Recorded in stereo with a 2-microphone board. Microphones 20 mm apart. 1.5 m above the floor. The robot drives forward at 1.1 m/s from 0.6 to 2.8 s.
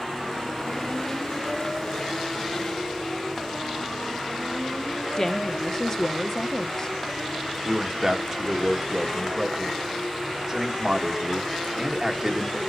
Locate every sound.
5.2 s a woman speaking: 30° left (ahead or behind), 1.0 m
7.7 s a man speaking: 15° right (ahead or behind), 2 m